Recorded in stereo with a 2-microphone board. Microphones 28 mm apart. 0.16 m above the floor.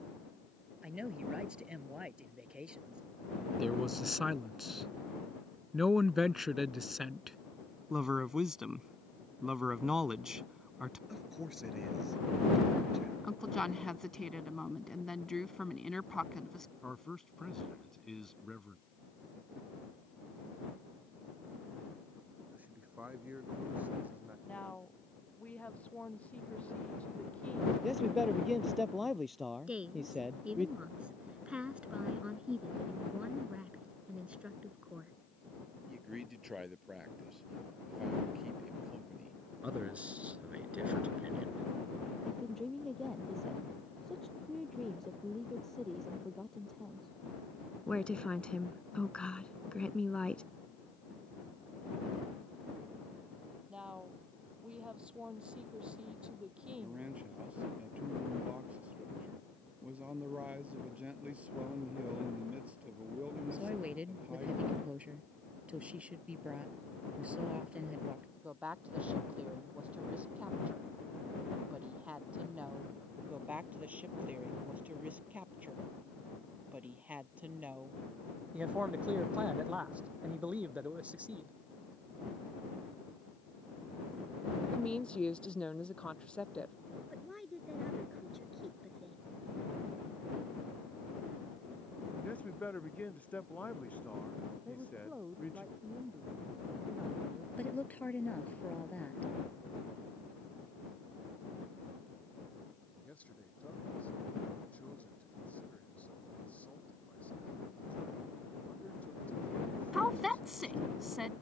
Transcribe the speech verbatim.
I know he writes to M. White in vacations. There was a silence. No one ventured a dissent. Lover of wisdom, lover of knowledge, art. Of course it is. Uncle John hesitated a moment and then drew from an inner pocket of his... Our first president is Reverend... That should be five years old. Now, we have sworn secrecy to the king. Yes, we'd better begin. Step lively, Star, Days, he said. Even Re months passed by unheeded in one rapid and instructive course. He agreed to try the practice, if I would keep him company. Others have a different opinion. I've been dreaming again, he said. Such queer dreams of beleaguered cities and forgotten towns. Where to find him? Oh God, grant me light. Now, we have sworn secrecy to the king. The ranch house, a two-room box structure, was on the rise of a gently swelling hill in the midst of a wilderness. So I waited with heavy composure till she should be brought, who so often had walked. To go back to the ship clearing was to risk capture, but he had to know. To go back to the ship clearing was to risk capture, but he had to know. He had formed a clear plan at last, and he believed that it would succeed. The means used is known as a contraceptive. But why did that other creature keep the thing? Guess we'd better begin to step lively, Star, he said. Like but it looked hard enough for all that. Yesterday, Douglas, chosen to consider himself insulted by something, undertook to... How fancy, said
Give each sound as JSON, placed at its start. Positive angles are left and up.
{"t": 0.8, "sound": "a man speaking", "side_deg": -35}
{"t": 3.6, "sound": "a man speaking", "side_deg": -10}
{"t": 7.9, "sound": "a man speaking", "side_deg": -20}
{"t": 11.1, "sound": "a man speaking", "side_deg": -10}
{"t": 13.2, "sound": "a woman speaking", "side_deg": 15}
{"t": 16.8, "sound": "a man speaking", "side_deg": 15}
{"t": 22.5, "sound": "a man speaking", "side_deg": -65}
{"t": 24.5, "sound": "a woman speaking", "side_deg": 55}
{"t": 27.8, "sound": "a man speaking", "side_deg": -5}
{"t": 29.7, "sound": "a woman speaking", "side_deg": -45}
{"t": 35.9, "sound": "a man speaking", "side_deg": -15}
{"t": 39.6, "sound": "a man speaking", "side_deg": -50}
{"t": 42.2, "sound": "a woman speaking", "side_deg": 15}
{"t": 47.9, "sound": "a woman speaking", "side_deg": 35}
{"t": 53.7, "sound": "a woman speaking", "side_deg": -35}
{"t": 56.8, "sound": "a man speaking", "side_deg": -55}
{"t": 63.5, "sound": "a woman speaking", "side_deg": -50}
{"t": 68.4, "sound": "a woman speaking", "side_deg": -55}
{"t": 73.2, "sound": "a woman speaking", "side_deg": -60}
{"t": 78.5, "sound": "a man speaking", "side_deg": -50}
{"t": 84.7, "sound": "a woman speaking", "side_deg": 35}
{"t": 87.1, "sound": "a woman speaking", "side_deg": 0}
{"t": 92.2, "sound": "a man speaking", "side_deg": 60}
{"t": 94.7, "sound": "a woman speaking", "side_deg": -40}
{"t": 97.6, "sound": "a woman speaking", "side_deg": 65}
{"t": 103.0, "sound": "a man speaking", "side_deg": 55}
{"t": 109.9, "sound": "a woman speaking", "side_deg": -10}